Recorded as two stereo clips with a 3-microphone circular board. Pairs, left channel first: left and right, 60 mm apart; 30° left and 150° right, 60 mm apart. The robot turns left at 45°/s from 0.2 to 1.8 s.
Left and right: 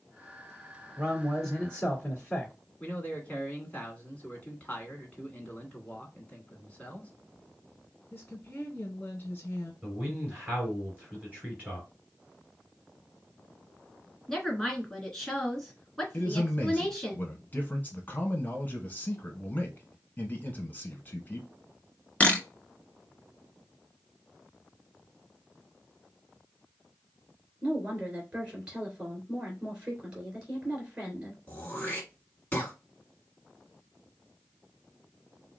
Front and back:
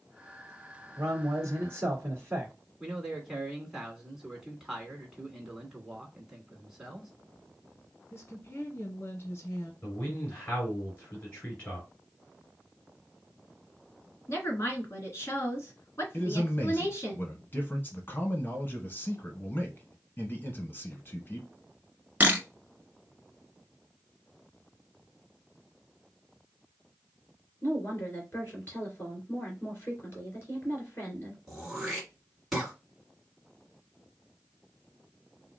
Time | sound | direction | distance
1.0 | a man speaking | 160° right | 1.5 m
2.8 | a man speaking | 130° left | 1.6 m
8.1 | a woman speaking | 45° left | 1.2 m
9.8 | a man speaking | 30° right | 2.5 m
14.3 | a woman speaking | 5° left | 2 m
16.1 | a man speaking | 55° left | 1.3 m
22.2 | a camera shutter | 150° left | 0.9 m
27.6 | a woman speaking | 20° right | 2 m
31.5 | throat clearing | 125° left | 1.6 m